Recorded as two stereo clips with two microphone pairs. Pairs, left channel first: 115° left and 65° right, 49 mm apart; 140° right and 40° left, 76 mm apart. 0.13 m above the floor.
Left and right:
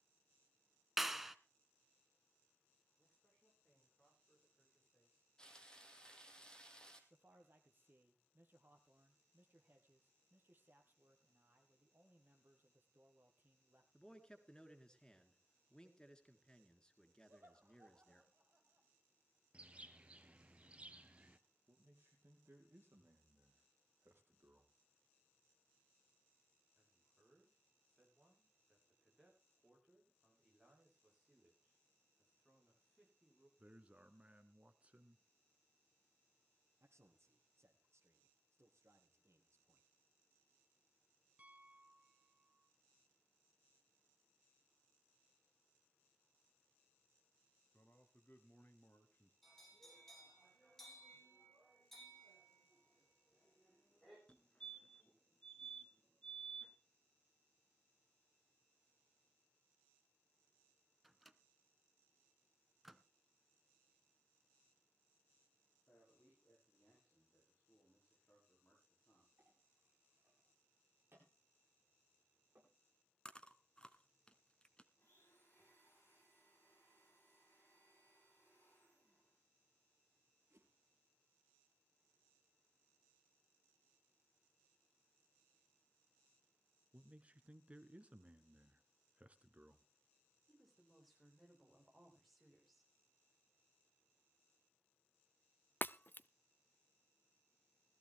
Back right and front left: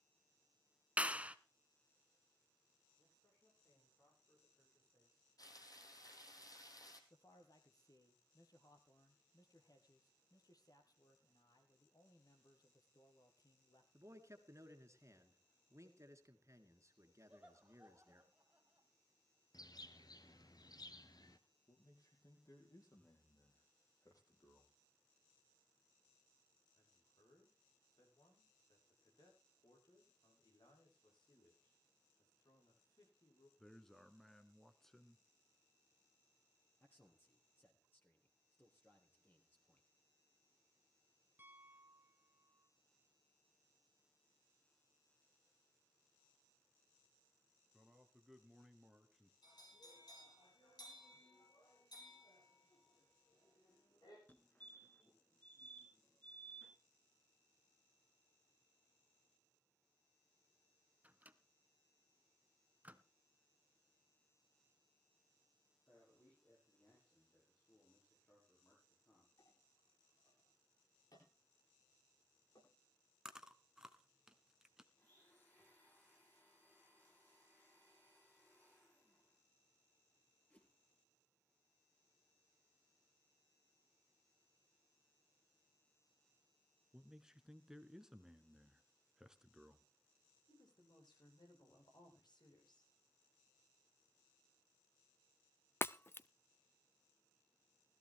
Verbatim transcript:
So far as I could see, Mister Hawthorne, Mister Hedges, Mister Sapsworth, and I were the only members of the Thorwell team left. The boy kept the note in his hand, winked at his companions who had gathered as near as their... What makes you think there is a man there? Asked the girl. Have you heard, said one, that the cadet porter of Elias Vasilich has thrown a fifty rupee... There's our man, Watson. Excellency, said Strady, still striving to gain his point. Got off a good morning march and... About a week after the accident at the school, Mister Sharper marked the top. What makes you think there is a man there? Asked the girl. He was the most formidable of all her suitors.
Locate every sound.
1.0 s a clap: 15° left, 0.9 m
3.0 s a man speaking: 175° right, 8.5 m
5.4 s frying: 175° right, 3 m
7.1 s a man speaking: 110° right, 3 m
13.9 s a man speaking: 50° left, 2 m
17.3 s laughter: 35° right, 3 m
19.5 s a bird: 125° right, 1.1 m
21.7 s a man speaking: 105° right, 5 m
26.8 s a man speaking: 145° right, 8 m
33.6 s a man speaking: 60° right, 1.3 m
36.8 s a man speaking: 80° right, 3 m
41.4 s a piano: 15° right, 1.1 m
47.7 s a man speaking: 125° left, 1.6 m
49.4 s a bell: 160° right, 7 m
54.3 s a fire alarm: 170° left, 2.5 m
61.0 s a microwave: 20° left, 0.9 m
65.9 s a man speaking: 165° left, 8 m
69.4 s a clink: 110° right, 8.5 m
73.2 s chewing: 110° left, 1.1 m
75.0 s a blender: 155° left, 6 m
80.5 s a whoosh: 75° right, 3 m
86.9 s a man speaking: 35° right, 1.4 m
90.5 s a woman speaking: 155° right, 8.5 m
95.8 s breaking glass: 160° left, 0.5 m